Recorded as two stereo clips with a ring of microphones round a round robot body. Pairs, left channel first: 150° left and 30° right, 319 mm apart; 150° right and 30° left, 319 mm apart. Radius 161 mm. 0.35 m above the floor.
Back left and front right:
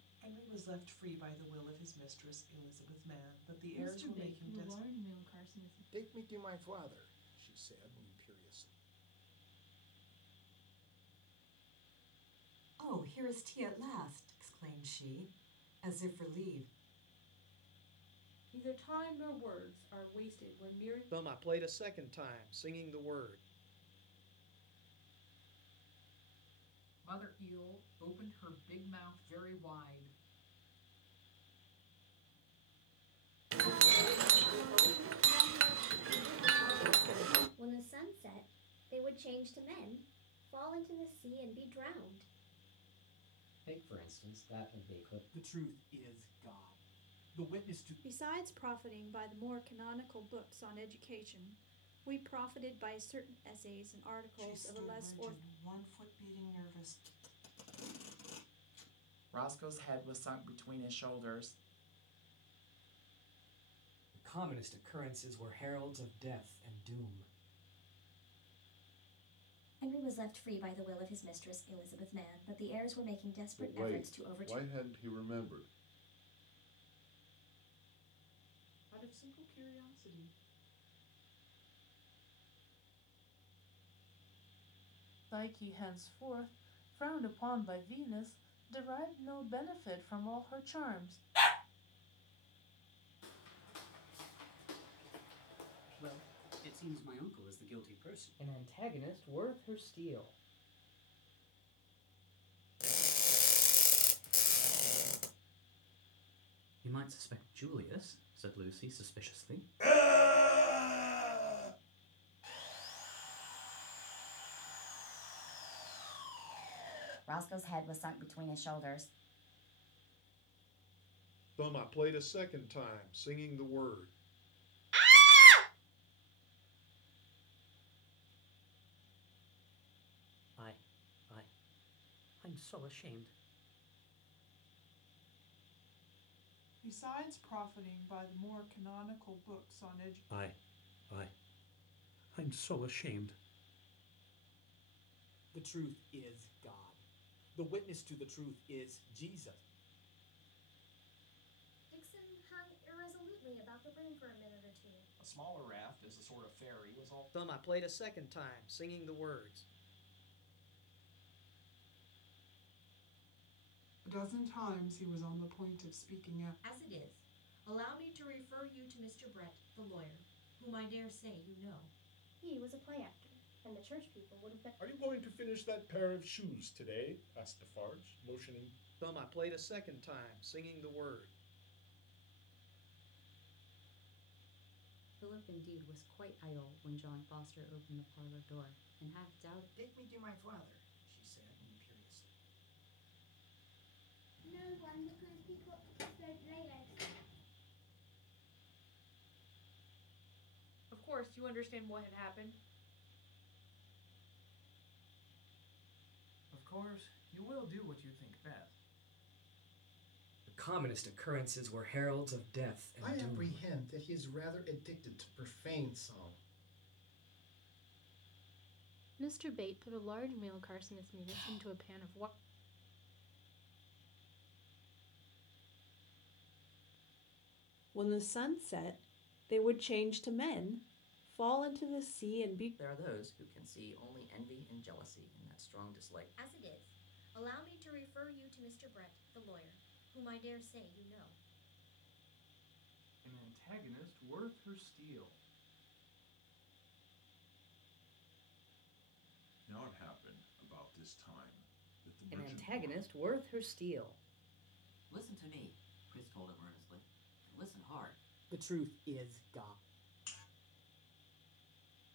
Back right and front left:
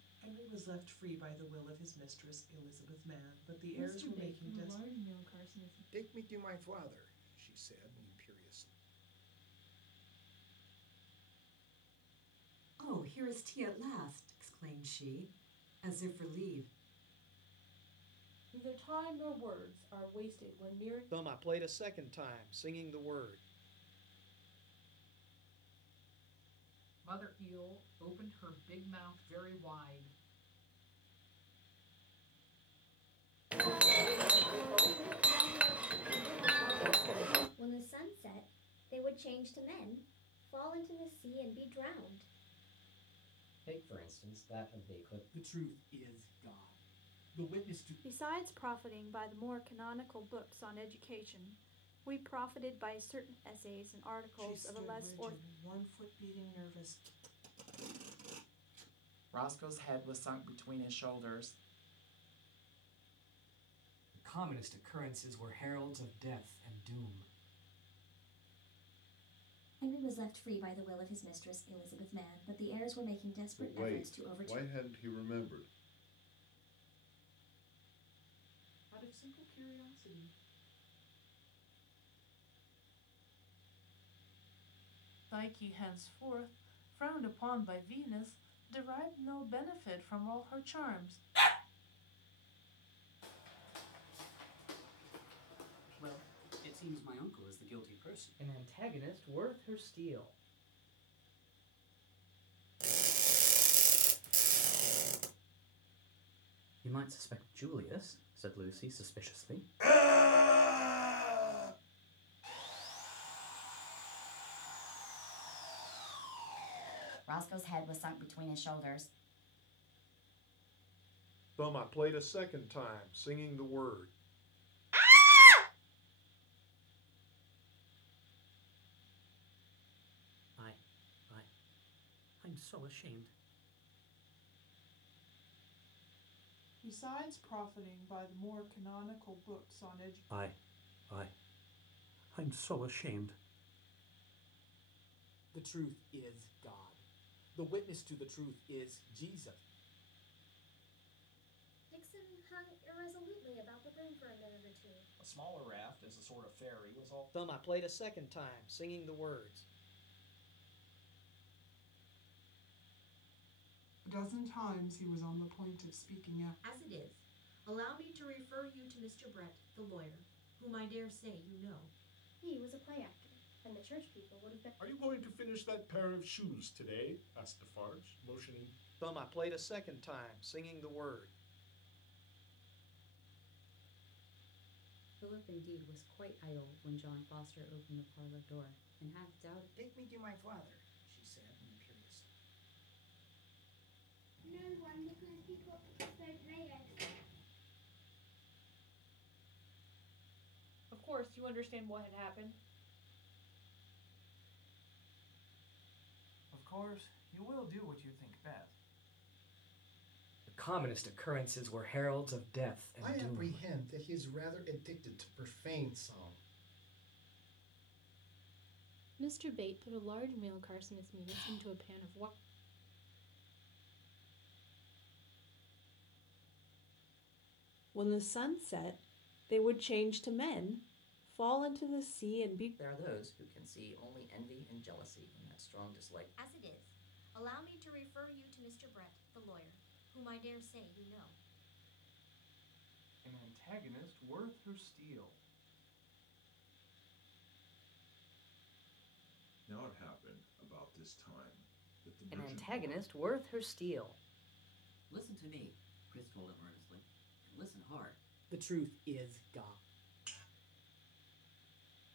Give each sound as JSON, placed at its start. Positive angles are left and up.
{"t": 0.2, "sound": "a woman speaking", "azimuth_deg": -15, "distance_m": 2.5}
{"t": 3.8, "sound": "a woman speaking", "azimuth_deg": 140, "distance_m": 3.5}
{"t": 5.9, "sound": "a man speaking", "azimuth_deg": 25, "distance_m": 1.0}
{"t": 12.8, "sound": "a woman speaking", "azimuth_deg": -20, "distance_m": 3.0}
{"t": 18.5, "sound": "a woman speaking", "azimuth_deg": 100, "distance_m": 2.0}
{"t": 21.1, "sound": "a man speaking", "azimuth_deg": -5, "distance_m": 0.9}
{"t": 27.0, "sound": "a woman speaking", "azimuth_deg": 115, "distance_m": 4.5}
{"t": 33.5, "sound": "a clink", "azimuth_deg": -55, "distance_m": 0.5}
{"t": 37.6, "sound": "a woman speaking", "azimuth_deg": -90, "distance_m": 1.4}
{"t": 43.7, "sound": "a man speaking", "azimuth_deg": 145, "distance_m": 2.5}
{"t": 45.3, "sound": "a man speaking", "azimuth_deg": 155, "distance_m": 5.0}
{"t": 48.0, "sound": "a woman speaking", "azimuth_deg": -50, "distance_m": 1.0}
{"t": 54.4, "sound": "a woman speaking", "azimuth_deg": 160, "distance_m": 3.5}
{"t": 57.0, "sound": "tape being pulled", "azimuth_deg": 100, "distance_m": 3.5}
{"t": 59.3, "sound": "a woman speaking", "azimuth_deg": 5, "distance_m": 1.9}
{"t": 64.1, "sound": "a man speaking", "azimuth_deg": 45, "distance_m": 2.5}
{"t": 69.8, "sound": "a woman speaking", "azimuth_deg": 130, "distance_m": 4.0}
{"t": 73.6, "sound": "a man speaking", "azimuth_deg": -95, "distance_m": 1.8}
{"t": 78.9, "sound": "a woman speaking", "azimuth_deg": -175, "distance_m": 2.0}
{"t": 85.3, "sound": "a woman speaking", "azimuth_deg": -130, "distance_m": 1.7}
{"t": 91.3, "sound": "a dog barking", "azimuth_deg": 150, "distance_m": 4.0}
{"t": 93.2, "sound": "footsteps", "azimuth_deg": -160, "distance_m": 2.0}
{"t": 96.0, "sound": "a man speaking", "azimuth_deg": -155, "distance_m": 2.5}
{"t": 98.4, "sound": "a man speaking", "azimuth_deg": 80, "distance_m": 1.4}
{"t": 102.8, "sound": "crushing", "azimuth_deg": 90, "distance_m": 1.8}
{"t": 106.8, "sound": "a man speaking", "azimuth_deg": -50, "distance_m": 1.2}
{"t": 109.8, "sound": "a shout", "azimuth_deg": -145, "distance_m": 3.0}
{"t": 112.4, "sound": "sawing", "azimuth_deg": 175, "distance_m": 3.5}
{"t": 117.3, "sound": "a woman speaking", "azimuth_deg": -130, "distance_m": 2.5}
{"t": 121.6, "sound": "a man speaking", "azimuth_deg": 135, "distance_m": 1.2}
{"t": 124.9, "sound": "a scream", "azimuth_deg": -50, "distance_m": 1.3}
{"t": 130.6, "sound": "a man speaking", "azimuth_deg": 65, "distance_m": 1.2}
{"t": 136.8, "sound": "a woman speaking", "azimuth_deg": 135, "distance_m": 3.0}
{"t": 140.3, "sound": "a man speaking", "azimuth_deg": 110, "distance_m": 1.0}
{"t": 145.5, "sound": "a man speaking", "azimuth_deg": 165, "distance_m": 1.5}
{"t": 151.9, "sound": "a woman speaking", "azimuth_deg": 145, "distance_m": 5.0}
{"t": 155.2, "sound": "a man speaking", "azimuth_deg": -40, "distance_m": 3.0}
{"t": 157.3, "sound": "a man speaking", "azimuth_deg": 160, "distance_m": 1.0}
{"t": 164.1, "sound": "a woman speaking", "azimuth_deg": -175, "distance_m": 3.0}
{"t": 166.6, "sound": "a woman speaking", "azimuth_deg": 90, "distance_m": 5.0}
{"t": 172.4, "sound": "a woman speaking", "azimuth_deg": -95, "distance_m": 1.8}
{"t": 174.8, "sound": "a man speaking", "azimuth_deg": -155, "distance_m": 1.7}
{"t": 179.0, "sound": "a man speaking", "azimuth_deg": -60, "distance_m": 1.1}
{"t": 185.2, "sound": "a woman speaking", "azimuth_deg": 170, "distance_m": 1.1}
{"t": 189.8, "sound": "a man speaking", "azimuth_deg": -15, "distance_m": 2.0}
{"t": 194.4, "sound": "a child speaking", "azimuth_deg": 95, "distance_m": 4.0}
{"t": 200.9, "sound": "a woman speaking", "azimuth_deg": 100, "distance_m": 1.7}
{"t": 206.5, "sound": "a man speaking", "azimuth_deg": -160, "distance_m": 2.0}
{"t": 210.5, "sound": "a man speaking", "azimuth_deg": -65, "distance_m": 1.7}
{"t": 213.0, "sound": "a man speaking", "azimuth_deg": 95, "distance_m": 4.5}
{"t": 219.2, "sound": "a woman speaking", "azimuth_deg": 50, "distance_m": 0.8}
{"t": 221.3, "sound": "whispering", "azimuth_deg": -95, "distance_m": 2.5}
{"t": 227.9, "sound": "a woman speaking", "azimuth_deg": 180, "distance_m": 0.8}
{"t": 232.8, "sound": "a man speaking", "azimuth_deg": 175, "distance_m": 1.5}
{"t": 236.4, "sound": "a woman speaking", "azimuth_deg": -165, "distance_m": 1.8}
{"t": 243.2, "sound": "a man speaking", "azimuth_deg": 5, "distance_m": 1.9}
{"t": 249.7, "sound": "a man speaking", "azimuth_deg": 130, "distance_m": 4.0}
{"t": 252.3, "sound": "a man speaking", "azimuth_deg": -60, "distance_m": 1.1}
{"t": 255.1, "sound": "a man speaking", "azimuth_deg": 150, "distance_m": 4.0}
{"t": 258.5, "sound": "a man speaking", "azimuth_deg": 30, "distance_m": 0.9}
{"t": 260.3, "sound": "a buzzer", "azimuth_deg": 115, "distance_m": 4.5}